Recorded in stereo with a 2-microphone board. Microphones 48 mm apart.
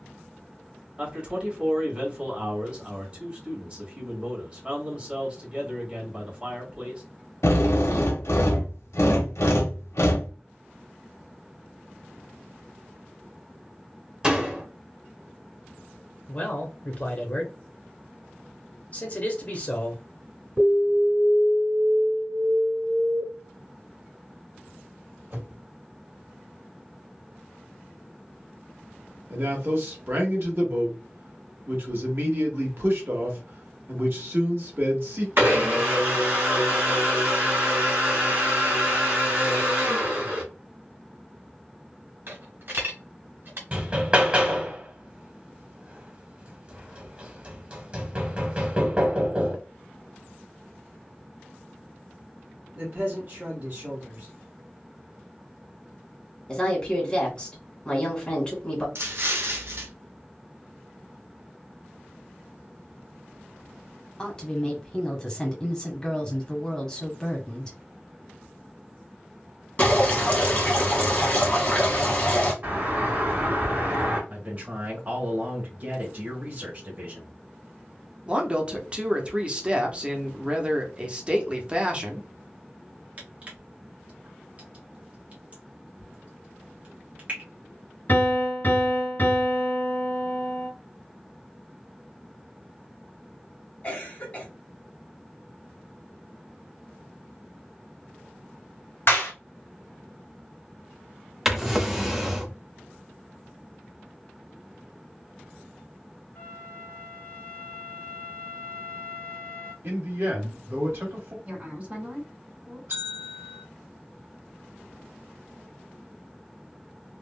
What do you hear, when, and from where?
1.0 s a man speaking: 30° right (ahead or behind), 1.5 m
7.4 s a drill: 80° left, 0.7 m
14.2 s a door slam: 20° right (ahead or behind), 0.8 m
16.3 s a man speaking: 35° left (ahead or behind), 0.8 m
20.6 s an alarm: 40° right (ahead or behind), 2.5 m
25.3 s a whoosh: 50° right (ahead or behind), 1.8 m
29.3 s a man speaking: 55° right (ahead or behind), 1.1 m
35.4 s a blender: 55° right (ahead or behind), 1.7 m
42.3 s a dropped coin: 55° right (ahead or behind), 1.4 m
43.7 s hammering: 25° right (ahead or behind), 0.9 m
52.8 s a man speaking: 40° right (ahead or behind), 1.0 m
56.5 s a woman speaking: 20° left (ahead or behind), 1.6 m
59.0 s an explosion: 60° right (ahead or behind), 0.6 m
64.2 s a woman speaking: 20° left (ahead or behind), 1.0 m
69.8 s dripping: 35° left (ahead or behind), 1.3 m
72.6 s a doorbell: 40° right (ahead or behind), 1.6 m
74.3 s a man speaking: 35° right (ahead or behind), 1.2 m
78.3 s a man speaking: 25° right (ahead or behind), 0.7 m
83.2 s crushing: 30° right (ahead or behind), 1.2 m
88.1 s a piano: 45° left (ahead or behind), 1.7 m
93.8 s a cough: 30° left (ahead or behind), 2 m
99.1 s a clap: 55° left (ahead or behind), 1.7 m
101.5 s a drawer: 10° right (ahead or behind), 0.6 m
106.3 s a flute: 40° left (ahead or behind), 1.7 m
109.8 s a man speaking: 65° right (ahead or behind), 1.6 m
111.4 s a woman speaking: 35° right (ahead or behind), 1.6 m
112.9 s a bell: 65° right (ahead or behind), 1.8 m